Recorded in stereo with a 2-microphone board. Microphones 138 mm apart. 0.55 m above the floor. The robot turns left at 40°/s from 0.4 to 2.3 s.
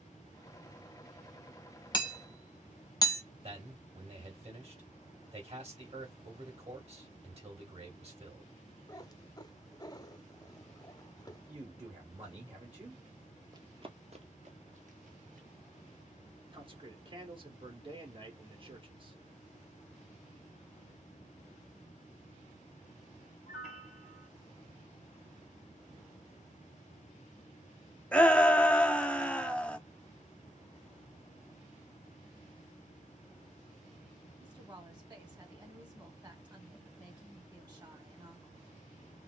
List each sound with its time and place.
1.9 s hammering: 35° left (ahead or behind), 1.0 m; by 3.2 s 30° left (ahead or behind), 1.0 m
3.4 s a man speaking: 45° right (ahead or behind), 2.0 m
8.9 s a cat meowing: 30° left (ahead or behind), 0.6 m
11.5 s a man speaking: 45° right (ahead or behind), 2 m
13.5 s running footsteps: 25° right (ahead or behind), 0.8 m; by 15.5 s 70° right (ahead or behind), 1.9 m
16.5 s a man speaking: 35° right (ahead or behind), 1.3 m
23.5 s a piano: 60° left (ahead or behind), 1.9 m
28.1 s a shout: 10° left (ahead or behind), 0.7 m
34.4 s a woman speaking: 30° right (ahead or behind), 1.7 m